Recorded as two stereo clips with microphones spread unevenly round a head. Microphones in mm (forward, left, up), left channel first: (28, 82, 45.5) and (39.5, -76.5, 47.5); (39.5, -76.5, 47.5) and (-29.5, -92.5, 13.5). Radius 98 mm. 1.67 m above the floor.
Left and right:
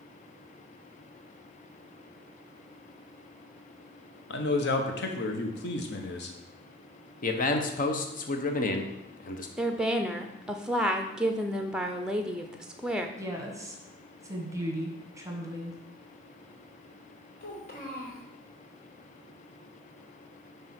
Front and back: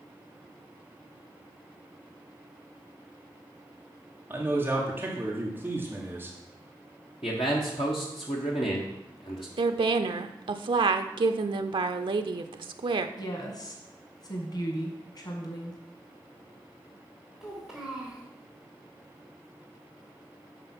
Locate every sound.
4.3 s a man speaking: 120° left, 1.3 m
7.2 s a man speaking: 55° left, 1.2 m
9.6 s a woman speaking: 170° right, 0.6 m
13.2 s a woman speaking: 15° right, 1.5 m
17.4 s a child speaking: 65° left, 3 m